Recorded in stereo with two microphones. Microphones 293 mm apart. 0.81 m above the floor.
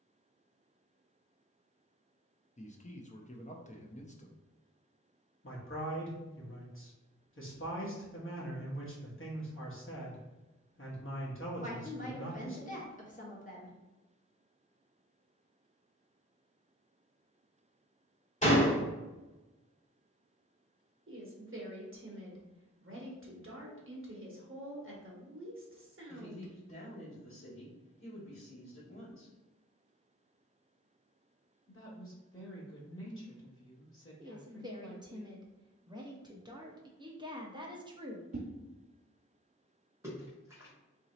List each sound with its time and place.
2.6 s a man speaking: 25° left (ahead or behind), 0.6 m
5.4 s a man speaking: 45° left (ahead or behind), 1.1 m
11.6 s a woman speaking: 25° left (ahead or behind), 1.1 m
18.4 s a door slam: 25° left (ahead or behind), 1.9 m
21.1 s a woman speaking: 45° right (ahead or behind), 1.1 m
26.1 s a woman speaking: 45° left (ahead or behind), 1.6 m
31.7 s a woman speaking: 45° left (ahead or behind), 0.9 m
34.2 s a woman speaking: 15° right (ahead or behind), 0.5 m
37.0 s a woman speaking: 15° right (ahead or behind), 0.5 m
38.3 s a whoosh: 60° right (ahead or behind), 1.3 m
40.0 s a splash: 10° right (ahead or behind), 1.4 m